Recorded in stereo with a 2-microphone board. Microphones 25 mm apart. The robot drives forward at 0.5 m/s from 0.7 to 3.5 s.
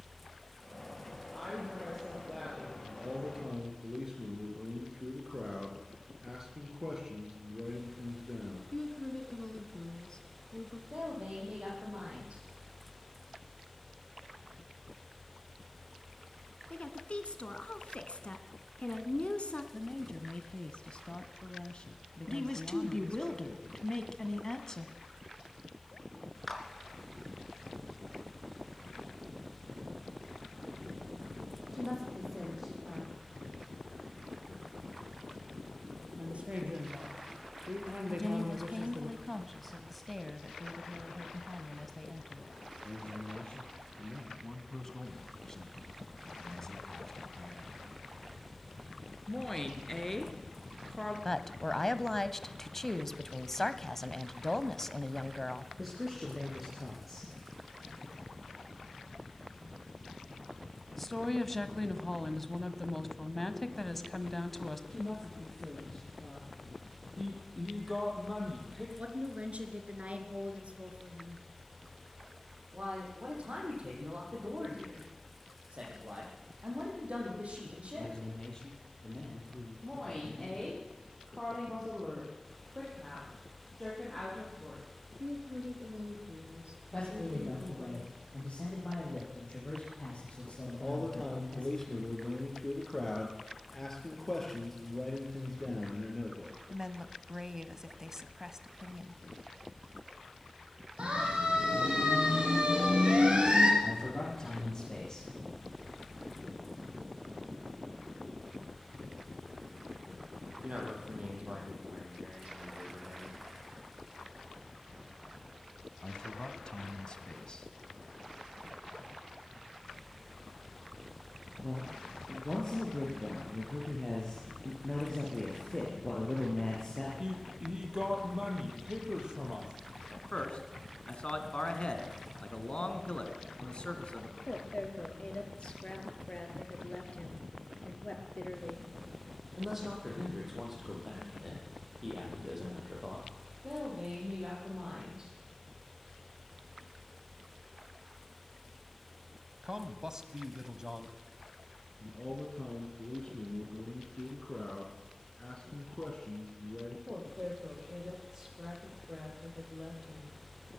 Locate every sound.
1.3 s a woman speaking: centre (ahead or behind), 5 m
2.8 s a man speaking: 25° right (ahead or behind), 5 m
8.7 s a woman speaking: 30° left (ahead or behind), 2.5 m
10.9 s a woman speaking: 60° right (ahead or behind), 9.5 m
16.7 s a woman speaking: 60° left (ahead or behind), 1.9 m
19.7 s a woman speaking: 45° left (ahead or behind), 1.3 m
22.3 s a woman speaking: 25° left (ahead or behind), 1.8 m
26.5 s a clap: centre (ahead or behind), 3 m
31.7 s a woman speaking: 5° right (ahead or behind), 10 m
36.2 s a woman speaking: 65° right (ahead or behind), 5.5 m
38.1 s a woman speaking: centre (ahead or behind), 1.2 m
42.8 s a man speaking: 45° left (ahead or behind), 5 m
44.4 s a man speaking: 20° left (ahead or behind), 2 m
49.3 s a woman speaking: 15° left (ahead or behind), 2.5 m
51.2 s a woman speaking: 15° left (ahead or behind), 1.0 m
55.8 s a man speaking: 5° right (ahead or behind), 3.5 m
61.0 s a woman speaking: 10° left (ahead or behind), 1.4 m
64.9 s a woman speaking: 10° left (ahead or behind), 5 m
67.2 s a man speaking: 5° right (ahead or behind), 6.5 m
69.0 s a woman speaking: 65° right (ahead or behind), 3 m
72.7 s a man speaking: 65° right (ahead or behind), 8.5 m
78.0 s a man speaking: 30° left (ahead or behind), 6 m
79.8 s a woman speaking: 5° left (ahead or behind), 8 m
85.2 s a woman speaking: 60° right (ahead or behind), 5 m
86.9 s a man speaking: 40° left (ahead or behind), 7.5 m
90.7 s a man speaking: 15° left (ahead or behind), 5.5 m
96.7 s a woman speaking: 20° right (ahead or behind), 1.3 m
101.0 s a siren: 60° right (ahead or behind), 7.5 m; by 103.7 s 45° right (ahead or behind), 4 m
103.8 s a man speaking: 25° left (ahead or behind), 9 m
110.6 s a man speaking: 60° right (ahead or behind), 7 m
116.0 s a man speaking: 40° left (ahead or behind), 1.8 m
121.6 s a man speaking: 20° left (ahead or behind), 4.5 m
127.2 s a man speaking: 35° right (ahead or behind), 5.5 m
130.1 s a man speaking: 50° left (ahead or behind), 3 m
134.5 s a woman speaking: 55° left (ahead or behind), 4.5 m
139.6 s a man speaking: 15° right (ahead or behind), 8 m
143.6 s a woman speaking: 30° right (ahead or behind), 8.5 m
149.6 s a man speaking: 25° right (ahead or behind), 1.5 m
152.0 s a man speaking: 35° left (ahead or behind), 3.5 m
157.1 s a woman speaking: 25° right (ahead or behind), 6.5 m